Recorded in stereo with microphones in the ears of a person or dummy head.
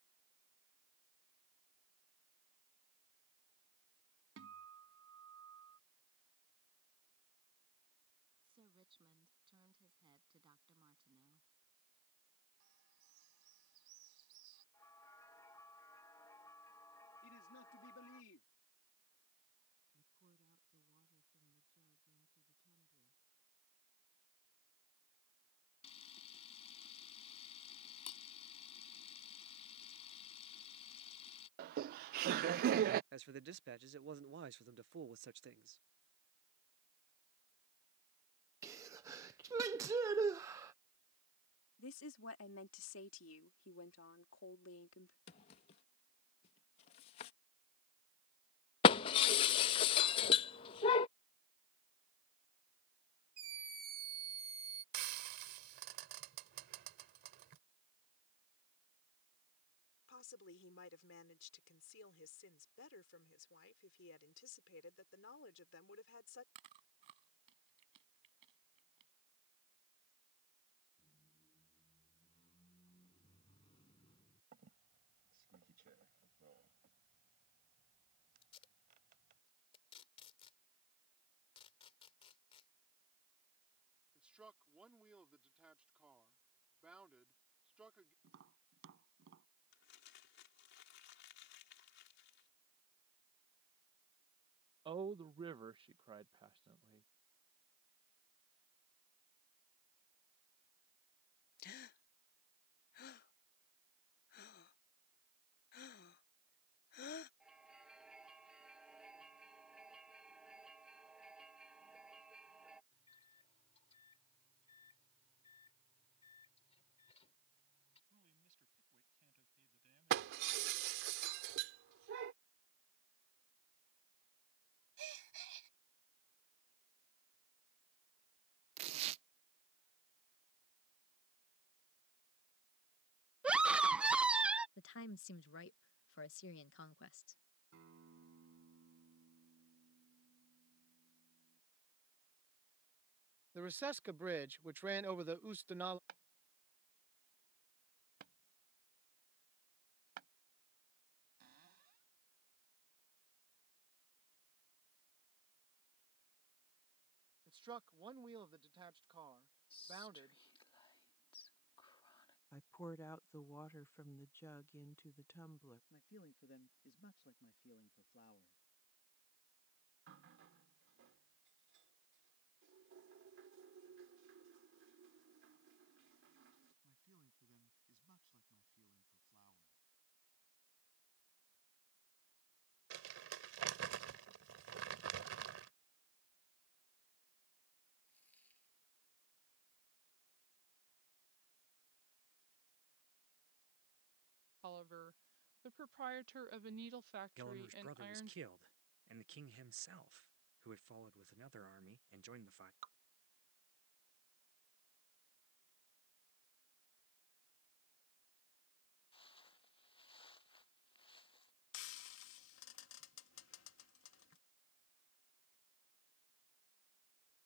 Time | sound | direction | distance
4.4 | a guitar | 85° right | ?
8.4 | a woman speaking | 30° right (ahead or behind) | ?
12.6 | a bird | 75° right (ahead or behind) | ?
14.7 | a bell | 15° left (ahead or behind) | ?
17.2 | a man speaking | 80° left | ?
19.9 | a woman speaking | 50° right (ahead or behind) | ?
25.8 | a camera shutter | 40° left (ahead or behind) | ?
31.6 | laughter | 55° right (ahead or behind) | ?
33.1 | a man speaking | 65° right (ahead or behind) | ?
38.6 | a sneeze | 20° right (ahead or behind) | ?
41.8 | a woman speaking | 90° left | ?
45.3 | a drawer | 40° left (ahead or behind) | ?
48.8 | breaking glass | 25° left (ahead or behind) | ?
53.4 | a scream | 30° right (ahead or behind) | ?
54.9 | frying | 60° right (ahead or behind) | ?
60.1 | a woman speaking | 75° left (ahead or behind) | ?
66.5 | chewing | 40° right (ahead or behind) | ?
71.0 | a squeak | 35° left (ahead or behind) | ?
74.5 | a squeak | 55° right (ahead or behind) | ?
78.4 | tape being pulled | 35° left (ahead or behind) | ?
84.2 | a man speaking | 10° right (ahead or behind) | ?
88.2 | tapping | 75° right (ahead or behind) | ?
89.7 | crumpling | 65° left (ahead or behind) | ?
94.8 | a man speaking | 30° right (ahead or behind) | ?
101.6 | a gasp | 55° left (ahead or behind) | ?
107.4 | a bell | 5° right (ahead or behind) | ?
112.9 | a microwave | 35° left (ahead or behind) | ?
118.1 | a man speaking | 50° right (ahead or behind) | ?
120.1 | breaking glass | 65° right (ahead or behind) | ?
125.0 | a gasp | 75° right (ahead or behind) | ?
128.8 | tearing paper | 35° right (ahead or behind) | ?
133.4 | a scream | 5° right (ahead or behind) | ?
134.8 | a woman speaking | 80° left | ?
137.7 | a guitar | 75° right (ahead or behind) | ?
143.6 | a man speaking | 10° right (ahead or behind) | ?
146.1 | a clap | 60° right (ahead or behind) | ?
151.4 | a cupboard door | 60° right (ahead or behind) | ?
157.5 | a man speaking | 25° right (ahead or behind) | ?
159.7 | whispering | 25° left (ahead or behind) | ?
162.5 | a woman speaking | 15° left (ahead or behind) | ?
165.9 | a man speaking | 55° left (ahead or behind) | ?
170.1 | a running tap | 75° right (ahead or behind) | ?
176.8 | a man speaking | 80° right | ?
182.9 | crumpling | 85° right | ?
188.1 | a dropped coin | 10° left (ahead or behind) | ?
194.6 | a woman speaking | 60° right (ahead or behind) | ?
197.4 | a man speaking | 75° right (ahead or behind) | ?
202.8 | dripping | 45° right (ahead or behind) | ?
209.1 | footsteps | 25° left (ahead or behind) | ?
211.7 | frying | 85° left | ?